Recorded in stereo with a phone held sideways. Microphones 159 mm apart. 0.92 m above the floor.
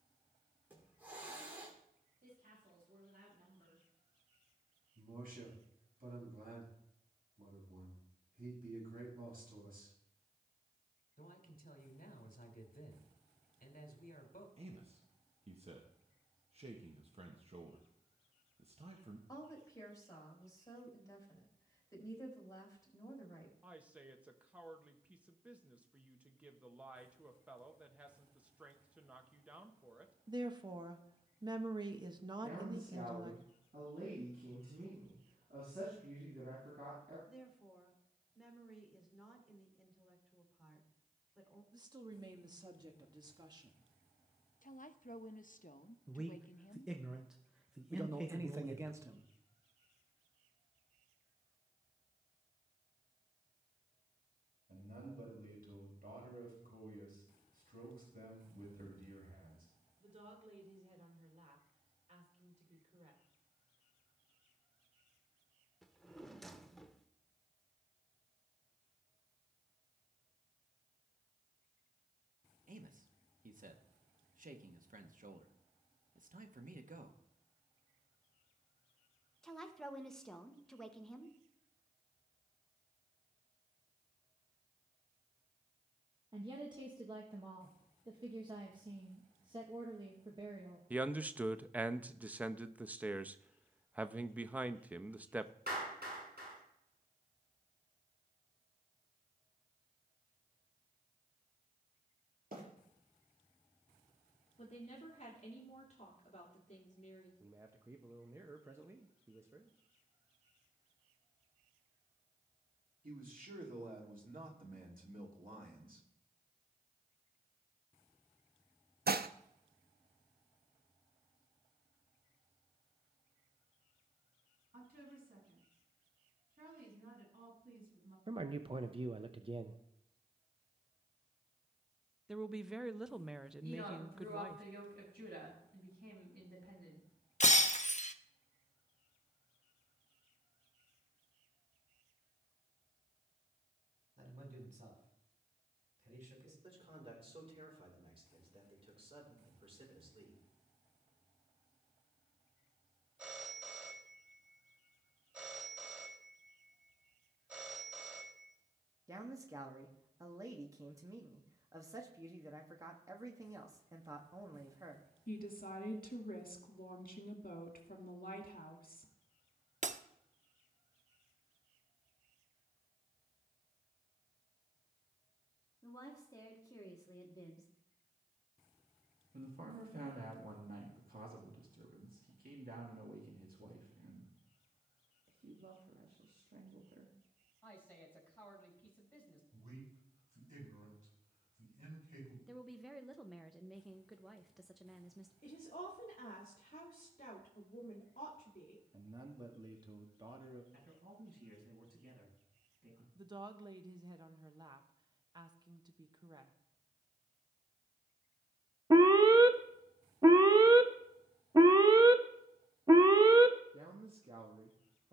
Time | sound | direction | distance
0.7 | a hiss | 10° right (ahead or behind) | 3 m
2.2 | a woman speaking | 65° right (ahead or behind) | 6 m
5.0 | a man speaking | 65° right (ahead or behind) | 5.5 m
11.2 | a man speaking | 65° left (ahead or behind) | 2.5 m
14.6 | a man speaking | 40° right (ahead or behind) | 1.2 m
19.3 | a woman speaking | 20° left (ahead or behind) | 4.5 m
23.6 | a woman speaking | 10° right (ahead or behind) | 1.1 m
30.3 | a woman speaking | 25° right (ahead or behind) | 1.1 m
32.4 | a man speaking | 80° right | 6.5 m
37.3 | a woman speaking | centre (ahead or behind) | 3 m
41.7 | a woman speaking | 25° right (ahead or behind) | 1.5 m
44.6 | a woman speaking | 55° left (ahead or behind) | 0.7 m
46.1 | a man speaking | 5° right (ahead or behind) | 0.8 m
47.9 | a man speaking | 20° right (ahead or behind) | 1.0 m
54.7 | a man speaking | 65° right (ahead or behind) | 4.5 m
60.0 | a woman speaking | 45° right (ahead or behind) | 2.5 m
65.8 | a drawer | centre (ahead or behind) | 0.6 m
72.7 | a man speaking | 60° right (ahead or behind) | 1.1 m
79.4 | a woman speaking | 5° left (ahead or behind) | 1.1 m
86.3 | a woman speaking | 30° right (ahead or behind) | 1.2 m
90.9 | a man speaking | 10° right (ahead or behind) | 0.5 m
95.7 | a clap | 85° right | 6.5 m
102.5 | a bird | 65° right (ahead or behind) | 4.5 m
104.6 | a woman speaking | 45° left (ahead or behind) | 2.5 m
107.4 | a man speaking | 15° right (ahead or behind) | 0.8 m
113.0 | a man speaking | 65° right (ahead or behind) | 3 m
119.1 | dishes clattering | 75° right (ahead or behind) | 0.5 m
124.7 | a woman speaking | 65° right (ahead or behind) | 6 m
128.3 | a man speaking | 35° right (ahead or behind) | 0.5 m
132.3 | a woman speaking | 5° right (ahead or behind) | 0.5 m
133.6 | a woman speaking | 85° right | 5.5 m
137.4 | breaking glass | 50° left (ahead or behind) | 0.6 m
144.2 | a man speaking | 55° right (ahead or behind) | 4.5 m
146.6 | a man speaking | 35° right (ahead or behind) | 4 m
153.2 | a phone ringing | 10° right (ahead or behind) | 1.4 m
159.1 | a man speaking | 20° right (ahead or behind) | 1.1 m
165.3 | a woman speaking | 65° left (ahead or behind) | 2 m
169.8 | breaking glass | 50° right (ahead or behind) | 0.6 m
175.8 | a woman speaking | 20° left (ahead or behind) | 1.3 m
179.3 | a man speaking | 65° right (ahead or behind) | 2 m
185.3 | a woman speaking | 70° right (ahead or behind) | 1.3 m
187.6 | a woman speaking | 10° left (ahead or behind) | 5 m
189.5 | a man speaking | 55° right (ahead or behind) | 6.5 m
192.5 | a woman speaking | centre (ahead or behind) | 0.7 m
195.4 | a woman speaking | 55° left (ahead or behind) | 2 m
198.9 | a man speaking | 25° right (ahead or behind) | 1.6 m
200.7 | a man speaking | 85° right | 5.5 m
203.2 | a woman speaking | 25° right (ahead or behind) | 0.9 m
208.9 | an alarm | 25° right (ahead or behind) | 0.7 m
213.7 | a man speaking | 35° right (ahead or behind) | 1.3 m